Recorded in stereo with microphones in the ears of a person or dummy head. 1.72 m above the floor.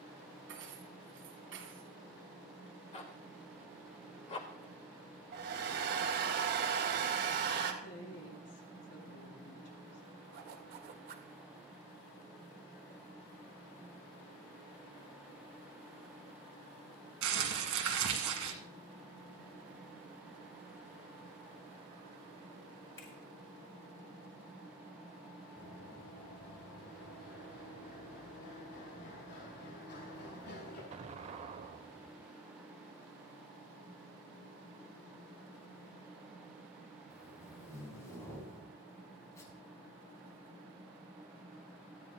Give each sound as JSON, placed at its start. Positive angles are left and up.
{"t": 0.5, "sound": "keys jangling", "side_deg": -65, "distance_m": 3.0}
{"t": 2.9, "sound": "a zipper", "side_deg": 35, "distance_m": 1.4}
{"t": 5.3, "sound": "a hair dryer", "side_deg": -55, "distance_m": 2.0}
{"t": 7.8, "sound": "a woman speaking", "side_deg": 85, "distance_m": 3.0}
{"t": 10.3, "sound": "a zipper", "side_deg": -50, "distance_m": 1.5}
{"t": 17.2, "sound": "crumpling", "side_deg": -75, "distance_m": 1.8}
{"t": 23.0, "sound": "a finger snap", "side_deg": 15, "distance_m": 3.0}
{"t": 25.6, "sound": "running footsteps", "side_deg": 70, "distance_m": 5.0}
{"t": 30.9, "sound": "an explosion", "side_deg": -35, "distance_m": 0.9}
{"t": 37.1, "sound": "tape being pulled", "side_deg": 15, "distance_m": 3.0}